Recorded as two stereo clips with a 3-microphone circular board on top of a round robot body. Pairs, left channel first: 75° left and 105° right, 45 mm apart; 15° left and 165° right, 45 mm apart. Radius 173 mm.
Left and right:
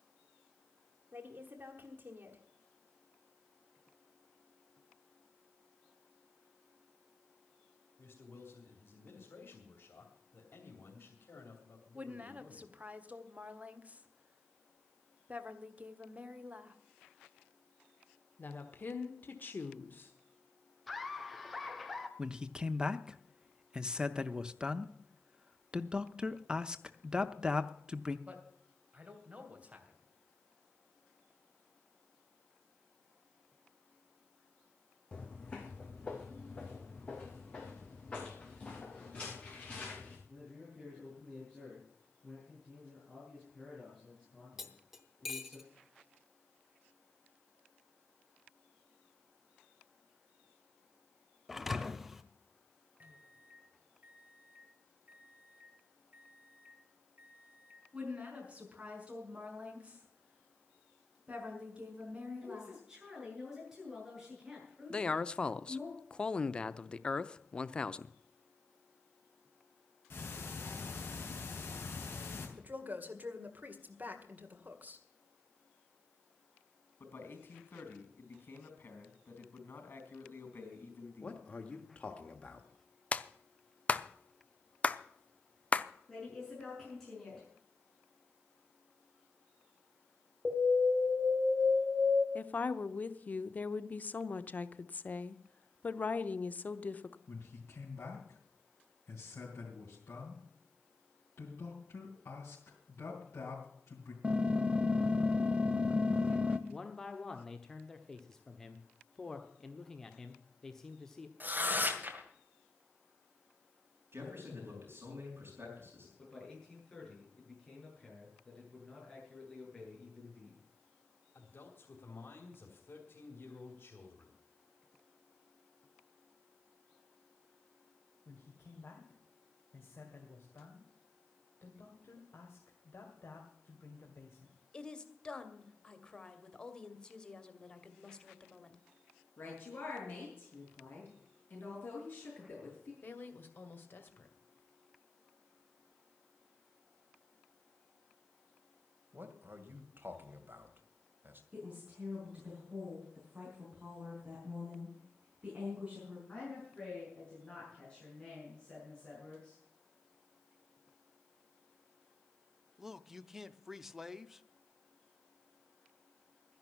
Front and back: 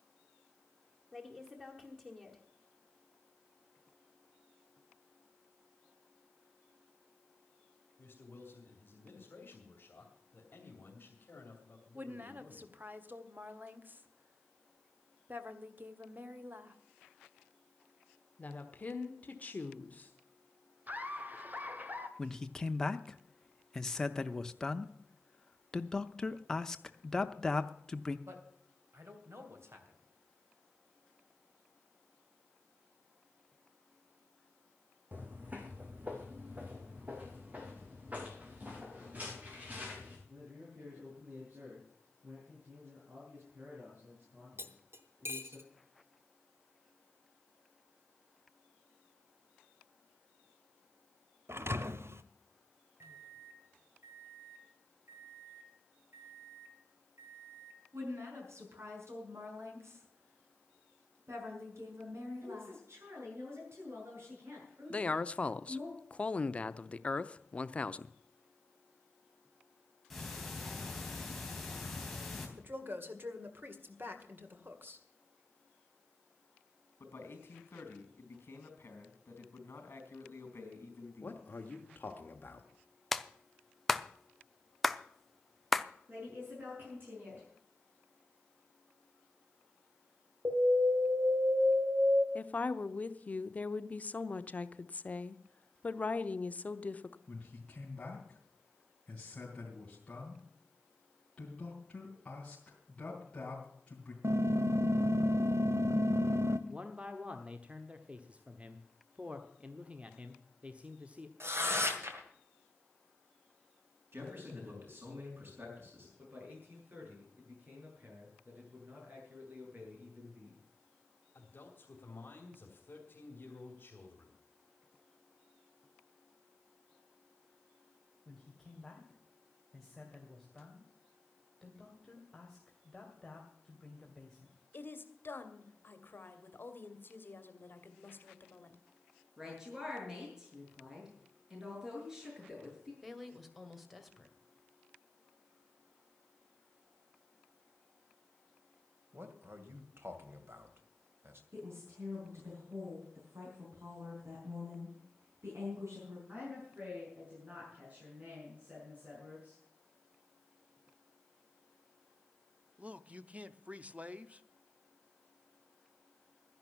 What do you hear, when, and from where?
1.1 s a woman speaking: 95° right, 1.9 m
8.0 s a man speaking: 55° left, 3 m
11.9 s a woman speaking: 145° right, 1.7 m
18.4 s a woman speaking: 55° left, 1.5 m
20.9 s laughter: 165° left, 1.8 m
22.2 s a man speaking: 50° right, 0.9 m
28.3 s a man speaking: 165° right, 3 m
35.1 s footsteps: 140° left, 2.0 m
40.3 s a man speaking: 155° left, 7.5 m
44.6 s cutlery clinking: 170° left, 1.6 m
51.5 s a thud: 170° left, 0.7 m
53.0 s a microwave: 160° right, 2 m
57.9 s a woman speaking: 170° right, 5.5 m
62.4 s a woman speaking: 175° left, 8.5 m
64.9 s a man speaking: 35° left, 0.9 m
70.1 s ticking: 100° left, 3.5 m
72.6 s a woman speaking: 145° right, 2.5 m
77.0 s a man speaking: 45° left, 4 m
81.2 s a man speaking: 30° left, 1.6 m
83.1 s a clap: 100° left, 0.9 m
86.1 s a woman speaking: 155° left, 7.5 m
90.5 s an alarm: 170° left, 3.5 m
92.3 s a woman speaking: 50° left, 1.0 m
97.3 s a man speaking: 80° left, 3.5 m
104.2 s typing on a keyboard: 170° right, 0.7 m
106.7 s a man speaking: 145° left, 1.4 m
111.4 s tearing paper: 150° right, 2.5 m
114.1 s a man speaking: 135° right, 5.5 m
116.2 s a man speaking: 150° left, 7.5 m
121.3 s a man speaking: 50° left, 3 m
128.2 s a man speaking: 100° left, 2.5 m
134.7 s a woman speaking: 10° left, 1.9 m
139.4 s a woman speaking: 115° left, 7 m
143.0 s a woman speaking: 105° left, 2.5 m
149.1 s a man speaking: 140° right, 2.5 m
151.5 s a woman speaking: 170° right, 5.5 m
156.3 s a woman speaking: 140° left, 6.5 m
162.8 s a man speaking: straight behind, 1.0 m